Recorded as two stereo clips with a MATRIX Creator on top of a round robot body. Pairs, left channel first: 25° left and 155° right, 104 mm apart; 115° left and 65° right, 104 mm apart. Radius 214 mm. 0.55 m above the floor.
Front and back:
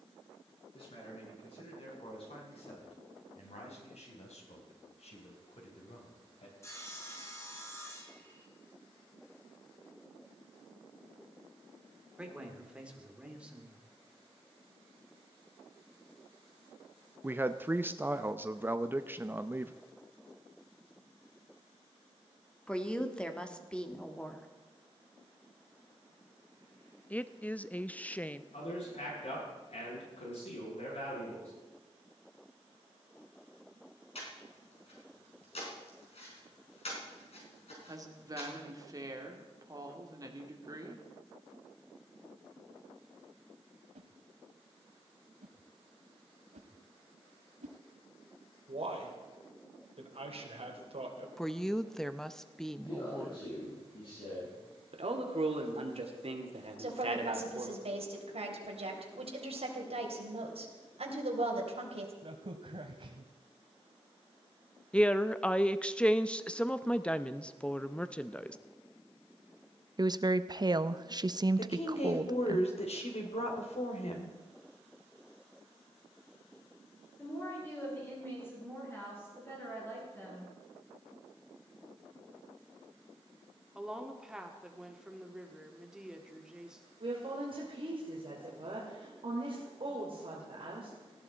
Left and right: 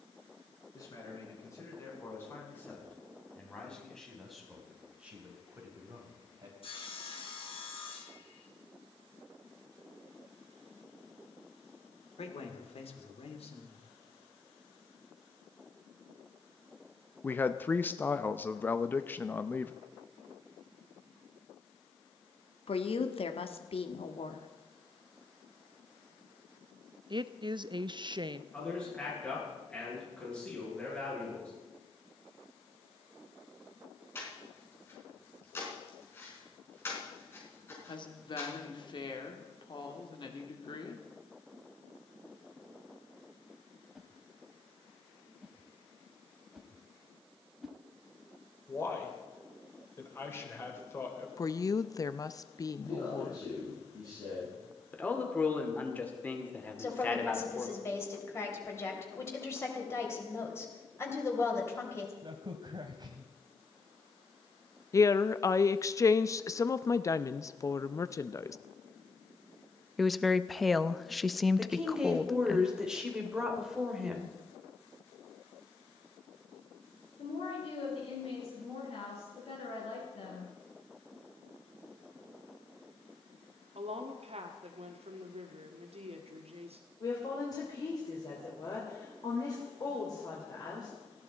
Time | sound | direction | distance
0.7 | a man speaking | 55° left | 7 m
6.6 | sawing | 85° left | 3 m
12.2 | a man speaking | 125° left | 2.5 m
17.2 | a man speaking | 160° left | 0.9 m
22.7 | a woman speaking | 105° left | 1.6 m
27.1 | a woman speaking | 50° right | 0.8 m
28.5 | a man speaking | 35° left | 10 m
34.1 | breathing | 45° left | 4.5 m
37.9 | a woman speaking | 150° left | 2.5 m
44.0 | a whoosh | 155° right | 0.6 m
48.7 | a man speaking | straight behind | 3 m
51.4 | a woman speaking | 105° left | 0.9 m
52.8 | a man speaking | 60° left | 8.5 m
54.9 | a man speaking | 175° right | 2.5 m
56.8 | a woman speaking | straight behind | 3 m
62.2 | a crack | 115° right | 0.8 m
64.9 | a woman speaking | 95° left | 0.9 m
70.0 | a woman speaking | 155° right | 0.9 m
71.6 | a woman speaking | 15° left | 3 m
77.2 | a woman speaking | 90° left | 9.5 m
83.8 | a woman speaking | 75° right | 1.6 m
87.0 | a woman speaking | 165° left | 3 m